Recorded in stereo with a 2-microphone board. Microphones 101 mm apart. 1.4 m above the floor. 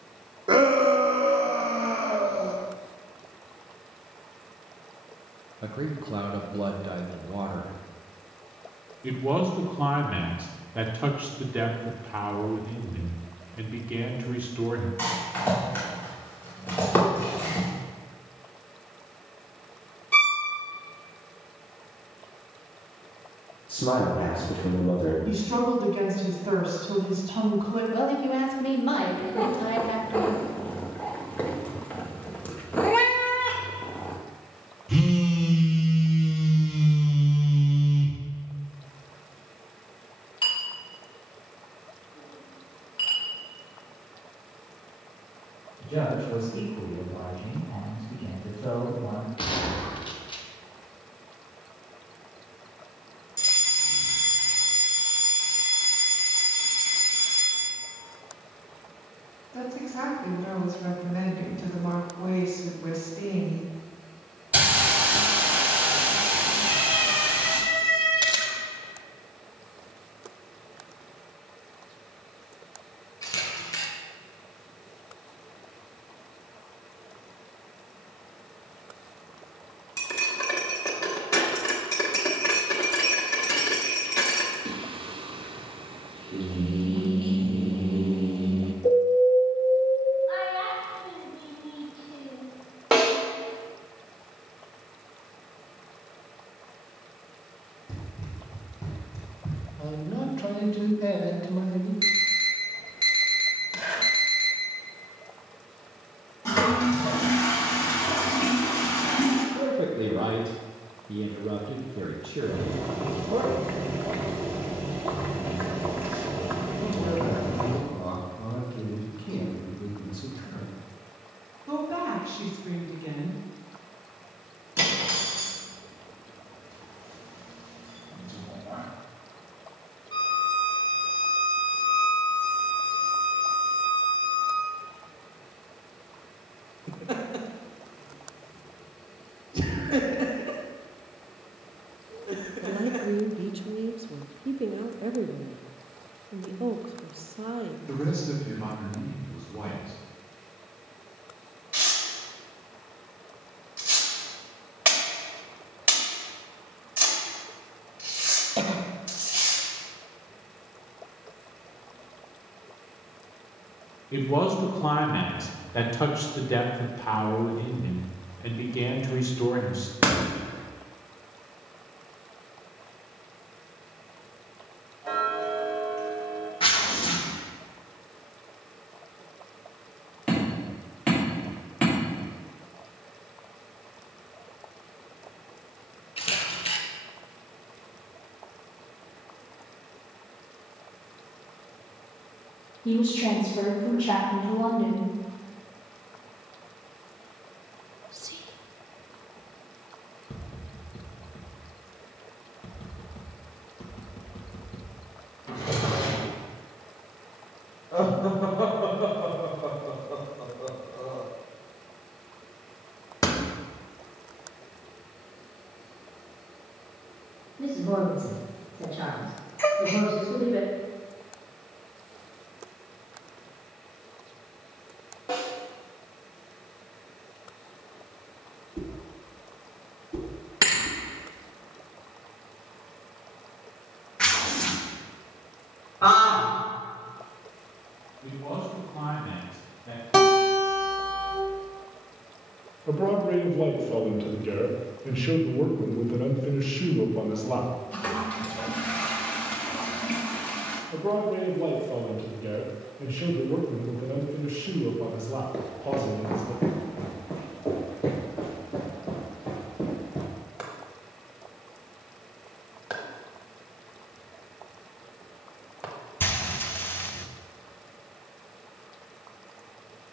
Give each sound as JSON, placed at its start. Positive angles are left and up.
{"t": 0.5, "sound": "a shout", "side_deg": -55, "distance_m": 0.8}
{"t": 5.6, "sound": "a man speaking", "side_deg": -50, "distance_m": 0.9}
{"t": 9.0, "sound": "a man speaking", "side_deg": -15, "distance_m": 0.7}
{"t": 15.0, "sound": "a rattle", "side_deg": 20, "distance_m": 2.0}
{"t": 20.1, "sound": "a violin", "side_deg": 20, "distance_m": 1.0}
{"t": 23.7, "sound": "a man speaking", "side_deg": 65, "distance_m": 1.2}
{"t": 25.2, "sound": "a woman speaking", "side_deg": -85, "distance_m": 1.8}
{"t": 27.9, "sound": "a woman speaking", "side_deg": 75, "distance_m": 1.4}
{"t": 29.4, "sound": "a cat meowing", "side_deg": 15, "distance_m": 0.7}
{"t": 34.9, "sound": "a phone buzzing", "side_deg": 0, "distance_m": 0.8}
{"t": 40.4, "sound": "a clink", "side_deg": 55, "distance_m": 1.5}
{"t": 45.8, "sound": "a man speaking", "side_deg": 65, "distance_m": 2.5}
{"t": 49.4, "sound": "a gunshot", "side_deg": 55, "distance_m": 0.8}
{"t": 53.4, "sound": "a fire alarm", "side_deg": 40, "distance_m": 1.2}
{"t": 59.5, "sound": "a woman speaking", "side_deg": 30, "distance_m": 3.0}
{"t": 64.5, "sound": "a hiss", "side_deg": -15, "distance_m": 1.0}
{"t": 66.6, "sound": "a cat meowing", "side_deg": 60, "distance_m": 2.0}
{"t": 68.2, "sound": "a camera shutter", "side_deg": -45, "distance_m": 0.6}
{"t": 73.2, "sound": "a camera shutter", "side_deg": 35, "distance_m": 0.8}
{"t": 80.0, "sound": "cutlery clinking", "side_deg": 30, "distance_m": 1.2}
{"t": 84.7, "sound": "singing", "side_deg": -60, "distance_m": 0.5}
{"t": 88.8, "sound": "an alarm", "side_deg": 0, "distance_m": 3.5}
{"t": 90.3, "sound": "a child speaking", "side_deg": 50, "distance_m": 1.1}
{"t": 92.9, "sound": "a snare drum", "side_deg": 0, "distance_m": 3.0}
{"t": 97.9, "sound": "running footsteps", "side_deg": 35, "distance_m": 2.0}
{"t": 99.8, "sound": "a man speaking", "side_deg": 35, "distance_m": 1.4}
{"t": 102.0, "sound": "an alarm", "side_deg": -45, "distance_m": 1.6}
{"t": 103.7, "sound": "a zipper", "side_deg": -10, "distance_m": 1.1}
{"t": 106.5, "sound": "a toilet flushing", "side_deg": 30, "distance_m": 1.7}
{"t": 109.5, "sound": "a man speaking", "side_deg": -65, "distance_m": 0.8}
{"t": 112.4, "sound": "boiling", "side_deg": -20, "distance_m": 1.0}
{"t": 116.8, "sound": "a man speaking", "side_deg": 50, "distance_m": 2.0}
{"t": 121.7, "sound": "a woman speaking", "side_deg": -25, "distance_m": 2.0}
{"t": 124.8, "sound": "cutlery clinking", "side_deg": -20, "distance_m": 1.5}
{"t": 130.1, "sound": "a violin", "side_deg": 50, "distance_m": 0.6}
{"t": 136.9, "sound": "laughter", "side_deg": -60, "distance_m": 1.0}
{"t": 142.6, "sound": "a woman speaking", "side_deg": -70, "distance_m": 0.6}
{"t": 147.9, "sound": "a man speaking", "side_deg": 15, "distance_m": 3.0}
{"t": 151.7, "sound": "tearing paper", "side_deg": -20, "distance_m": 1.9}
{"t": 158.6, "sound": "a cough", "side_deg": -70, "distance_m": 0.7}
{"t": 164.1, "sound": "a man speaking", "side_deg": 30, "distance_m": 1.2}
{"t": 170.0, "sound": "a door slam", "side_deg": -20, "distance_m": 1.4}
{"t": 175.0, "sound": "ticking", "side_deg": 5, "distance_m": 2.0}
{"t": 176.6, "sound": "tearing paper", "side_deg": 60, "distance_m": 1.0}
{"t": 180.3, "sound": "hammering", "side_deg": 10, "distance_m": 3.0}
{"t": 186.2, "sound": "a camera shutter", "side_deg": 70, "distance_m": 0.8}
{"t": 192.8, "sound": "a woman speaking", "side_deg": 45, "distance_m": 2.0}
{"t": 198.1, "sound": "whispering", "side_deg": -35, "distance_m": 0.7}
{"t": 200.3, "sound": "tapping", "side_deg": 75, "distance_m": 1.2}
{"t": 205.5, "sound": "a drawer", "side_deg": 40, "distance_m": 2.5}
{"t": 207.9, "sound": "laughter", "side_deg": 35, "distance_m": 2.5}
{"t": 213.2, "sound": "a door slam", "side_deg": 35, "distance_m": 0.8}
{"t": 217.6, "sound": "a woman speaking", "side_deg": -10, "distance_m": 3.0}
{"t": 219.6, "sound": "a gasp", "side_deg": 20, "distance_m": 0.6}
{"t": 225.3, "sound": "a snare drum", "side_deg": 45, "distance_m": 2.5}
{"t": 228.8, "sound": "a whoosh", "side_deg": -60, "distance_m": 1.5}
{"t": 230.6, "sound": "a thud", "side_deg": -35, "distance_m": 1.1}
{"t": 234.2, "sound": "tearing paper", "side_deg": 10, "distance_m": 0.8}
{"t": 236.0, "sound": "a scream", "side_deg": 30, "distance_m": 3.0}
{"t": 238.2, "sound": "a man speaking", "side_deg": 35, "distance_m": 1.9}
{"t": 240.1, "sound": "a guitar", "side_deg": 0, "distance_m": 3.5}
{"t": 242.9, "sound": "a man speaking", "side_deg": 5, "distance_m": 1.3}
{"t": 247.9, "sound": "a toilet flushing", "side_deg": 15, "distance_m": 0.9}
{"t": 250.9, "sound": "a man speaking", "side_deg": -25, "distance_m": 2.0}
{"t": 255.5, "sound": "footsteps", "side_deg": -5, "distance_m": 1.4}
{"t": 260.6, "sound": "chopping", "side_deg": -10, "distance_m": 1.3}
{"t": 266.2, "sound": "frying", "side_deg": 20, "distance_m": 0.5}